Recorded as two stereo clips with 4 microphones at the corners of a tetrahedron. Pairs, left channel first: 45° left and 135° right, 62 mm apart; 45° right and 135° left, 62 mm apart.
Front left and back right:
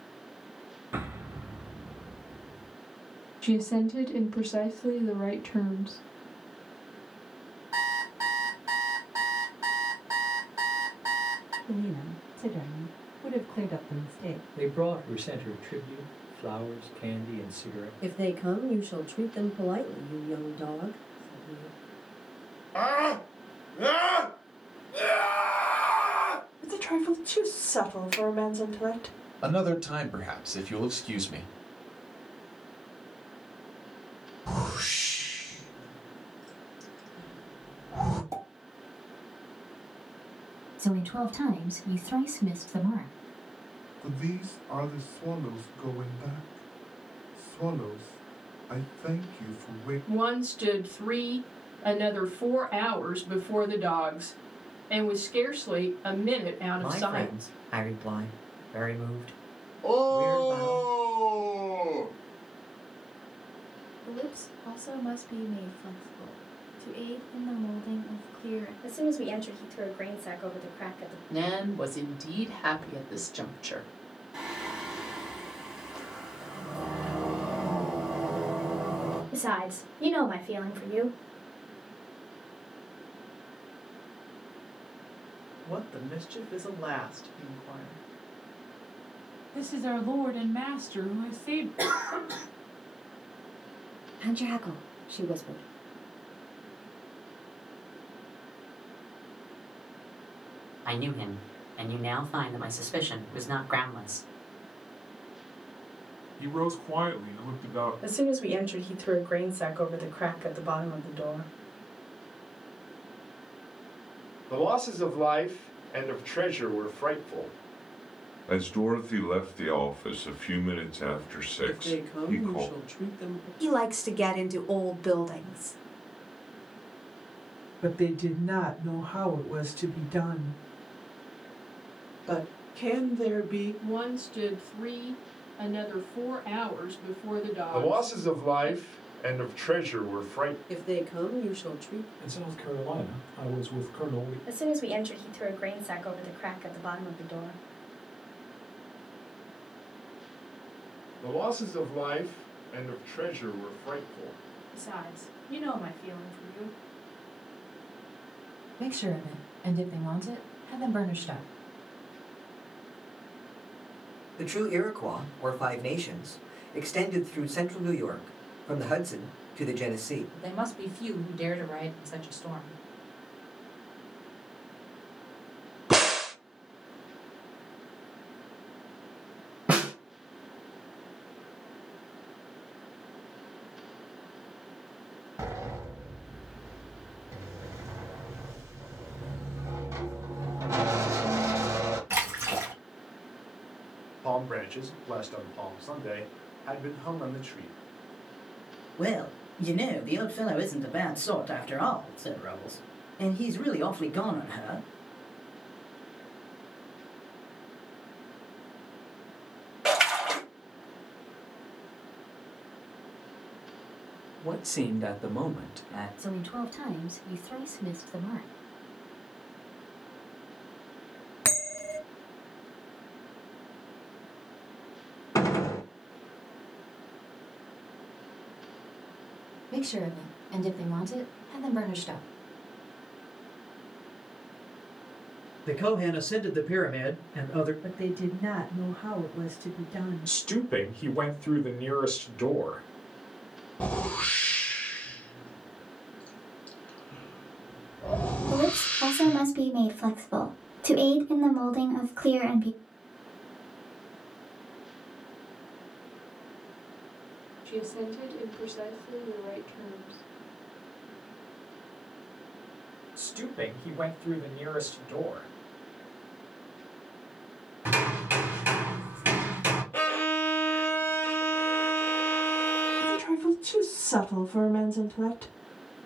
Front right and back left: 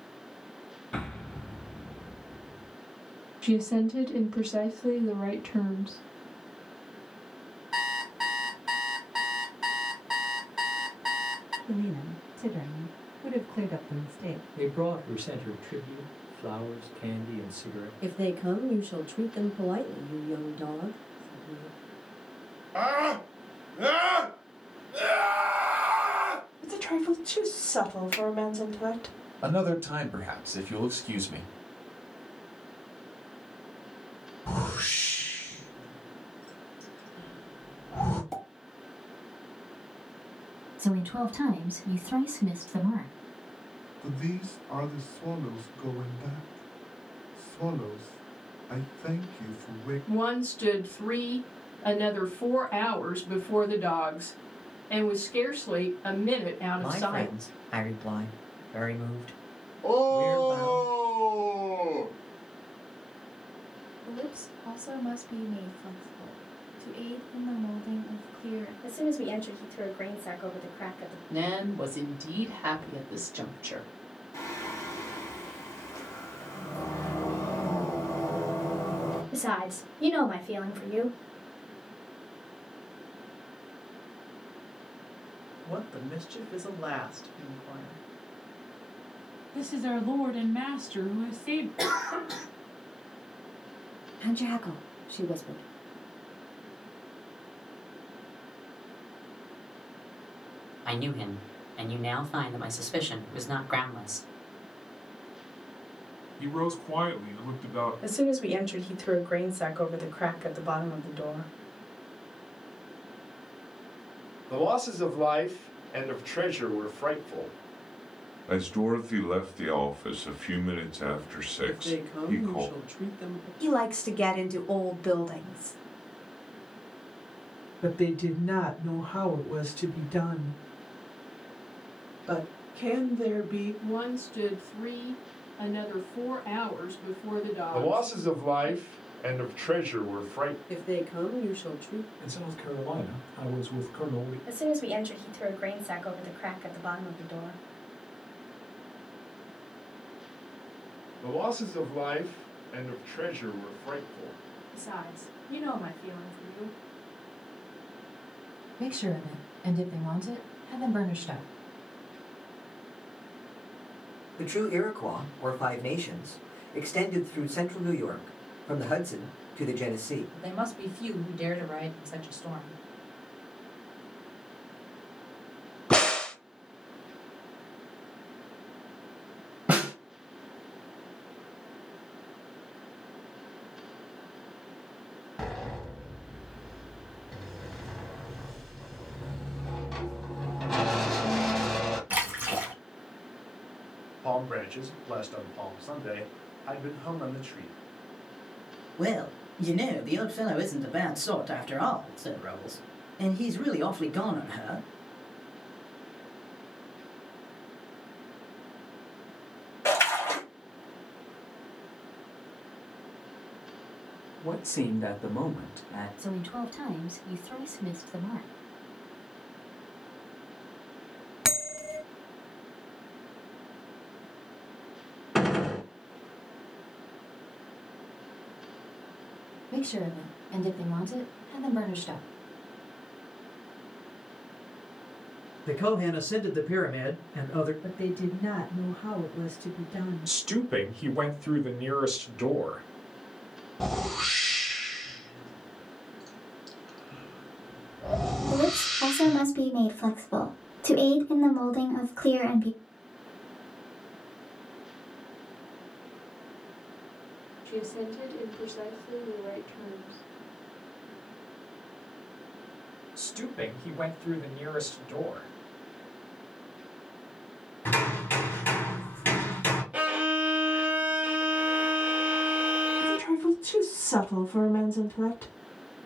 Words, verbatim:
She assented in precisely the right terms. Helena, tittering, would have cleared up the mistake. They brought or sent her tribute, flowers, candy, and cigarettes. If they come, you shall treat them politely, you young dog, said he. Ah! Ah! Ah! It's a trifle too subtle for a man's intellect. Another time, perhaps, if you'll excuse me. Whoosh. So in twelve times, you thrice missed the mark. But these are the swallows going back. Swallows, I thank you for waking. One stood three, another four hours before the dogs, and was scarcely a minute out of My sight. My friends, I replied, very moved. Oh! The lips also must be made flexible, to aid in the molding of clear. As soon as we entered, he threw a grain sack over the crack of the... Nan was indeed happy at this juncture. Besides, you know my feeling for you. What the mischief is a last? He inquired. This is our lord and master who has saved... Pan Jackal, she whispered. I knew him, and you now find that my suspicion was not groundless. He rose quietly and looked about. As soon as we entered, he threw a grain sack over the crack at the bottom of the door. The losses of life and of treasure were frightful. As Dorothy left the office a few minutes after six, if they come, he we called. Shall treat them. He likes to get into old buildings. But they did not know how it was to be done. But can there be... One stood three, another four hours before the dogs. The losses of life and of treasure were frightful. If they come, you shall treat... In South Carolina, I was with Colonel Lee. As soon as we entered, he threw a grain sack over the crack at the bottom of the door. The losses of life and of treasure were frightful. Besides, you know my feeling for you. Make sure of it, and if they want it, have them burnished up. The true Iroquois, or Five Nations, extended through central New York, from the Hudson to the Genesee. They must be few who dare to ride in such a storm. Palm branches, blessed on Palm Sunday, had been hung on the tree. Well, you know, the old fellow isn't a bad sort after all, said Rose. And he's really awfully gone on her. What seemed at the moment at... So in twelve times, you thrice missed the mark. Make sure of it, and if they want it, have them burnished up. The Kohen ascended the pyramid, and other... But they did not know how it was to be done. Stooping, he went through the nearest door. The lips also must be made flexible, to aid in the molding of clear and... Be- She assented in precisely the right terms. Stooping, he went through the nearest door. It's a trifle too subtle for a man's intellect.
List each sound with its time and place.
0.9 s an explosion: 115° right, 0.7 m
3.4 s a woman speaking: 100° left, 1.2 m
7.7 s an alarm clock: 140° right, 1.1 m
11.7 s a woman speaking: 90° left, 1.4 m
14.6 s a man speaking: 175° right, 1.4 m
18.0 s a woman speaking: 175° right, 1.4 m
22.8 s a scream: 85° left, 1.0 m
26.6 s a woman speaking: 15° left, 1.0 m
28.1 s a finger snap: 35° right, 1.2 m
29.4 s a man speaking: 155° left, 1.2 m
34.5 s a whoosh: 40° right, 2.0 m
38.3 s a pop: 125° right, 1.3 m
40.8 s a woman speaking: straight behind, 1.5 m
44.0 s a man speaking: 105° right, 2 m
50.1 s a woman speaking: 85° right, 1.7 m
56.8 s a man speaking: 100° right, 1.0 m
59.8 s a shout: 35° right, 1.3 m
64.1 s a woman speaking: 85° left, 1.1 m
68.8 s a woman speaking: 25° right, 1.1 m
71.3 s a woman speaking: 135° left, 1.2 m
74.3 s singing: 55° right, 1.3 m
79.3 s a woman speaking: 145° right, 1.0 m
85.7 s a woman speaking: 165° right, 1.2 m
89.5 s a woman speaking: 155° right, 2 m
91.8 s a cough: 140° right, 1.7 m
94.2 s a woman speaking: 80° right, 1.1 m
100.8 s a man speaking: 140° right, 1.8 m
106.4 s a man speaking: 120° right, 1.8 m
108.0 s a woman speaking: 145° right, 1.3 m
114.5 s a man speaking: 40° left, 1.3 m
118.5 s a man speaking: 80° left, 0.9 m
121.7 s a woman speaking: 105° left, 1.1 m
123.6 s a woman speaking: 50° right, 0.8 m
127.8 s a woman speaking: 100° right, 2.5 m
132.3 s a woman speaking: 150° left, 1.1 m
133.8 s a woman speaking: 70° right, 2.0 m
137.7 s a man speaking: 150° left, 1.6 m
140.7 s a woman speaking: 30° right, 1.2 m
142.2 s a man speaking: straight ahead, 1.8 m
144.5 s a woman speaking: 175° left, 1.1 m
151.2 s a man speaking: 5° left, 1.8 m
154.7 s a woman speaking: 20° right, 1.5 m
158.8 s a woman speaking: 160° right, 2.0 m
164.4 s a man speaking: 45° right, 1.6 m
170.3 s a woman speaking: 165° left, 1.2 m
175.9 s a crack: 55° right, 0.6 m
179.7 s a snare drum: straight behind, 1.0 m
185.4 s a sliding door: 130° right, 0.9 m
192.1 s a splash: 170° right, 1.5 m
194.2 s a man speaking: straight behind, 1.2 m
199.0 s a man speaking: 55° left, 1.7 m
209.8 s a splash: 55° right, 1.4 m
214.4 s a man speaking: 40° right, 1.2 m
216.2 s a woman speaking: 175° right, 1.2 m
221.4 s a bell: 60° left, 1.2 m
225.3 s a gunshot: 45° left, 0.7 m
229.7 s a woman speaking: 45° right, 1.5 m
235.7 s a man speaking: 10° right, 2.0 m
237.8 s a woman speaking: 90° right, 2.5 m
240.3 s a man speaking: 70° left, 1.4 m
243.8 s a whoosh: 35° left, 0.6 m
248.5 s a woman speaking: 85° right, 1.8 m
257.6 s a woman speaking: 85° right, 2.0 m
263.2 s a man speaking: 110° right, 1.7 m
267.9 s hammering: 90° right, 2 m
269.9 s a violin: 80° left, 0.7 m
273.0 s a woman speaking: straight ahead, 1.6 m